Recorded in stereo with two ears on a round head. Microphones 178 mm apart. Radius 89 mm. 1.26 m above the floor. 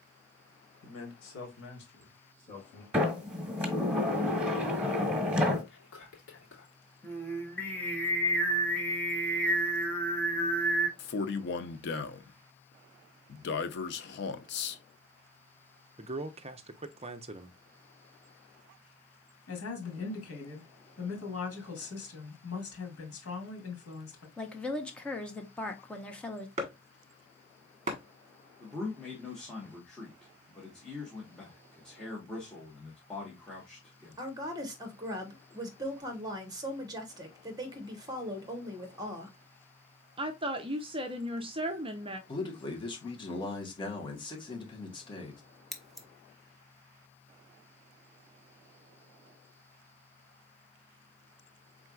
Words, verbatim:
It meant self-mastery. Self-mastery. forty-one down. Diver's haunts. The girl cast a quick glance at him. As has been indicated, the mythological system must have been strongly influenced by... Like village curs that bark when their fellows... The brute made no sign of retreat, but its ears went back, its hair bristled, and its body crouched together. Our goddess of Grub was built on lines so majestic that they could be followed only with awe. I thought you said in your sermon, Mac... Politically, this region lies now in six independent states.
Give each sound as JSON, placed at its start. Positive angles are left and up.
{"t": 0.8, "sound": "a man speaking", "side_deg": 75, "distance_m": 1.8}
{"t": 2.9, "sound": "a sliding door", "side_deg": -10, "distance_m": 1.2}
{"t": 5.7, "sound": "whispering", "side_deg": 70, "distance_m": 2.5}
{"t": 7.0, "sound": "singing", "side_deg": 10, "distance_m": 1.2}
{"t": 11.0, "sound": "a man speaking", "side_deg": 55, "distance_m": 0.7}
{"t": 16.0, "sound": "a man speaking", "side_deg": -30, "distance_m": 0.5}
{"t": 19.5, "sound": "a woman speaking", "side_deg": 85, "distance_m": 2.0}
{"t": 24.4, "sound": "a woman speaking", "side_deg": 5, "distance_m": 0.7}
{"t": 26.6, "sound": "chopping", "side_deg": -35, "distance_m": 1.2}
{"t": 28.6, "sound": "a man speaking", "side_deg": 5, "distance_m": 1.3}
{"t": 34.2, "sound": "a woman speaking", "side_deg": -20, "distance_m": 1.0}
{"t": 40.2, "sound": "a woman speaking", "side_deg": -25, "distance_m": 0.5}
{"t": 42.3, "sound": "a man speaking", "side_deg": 25, "distance_m": 1.3}
{"t": 45.7, "sound": "scissors", "side_deg": 0, "distance_m": 0.5}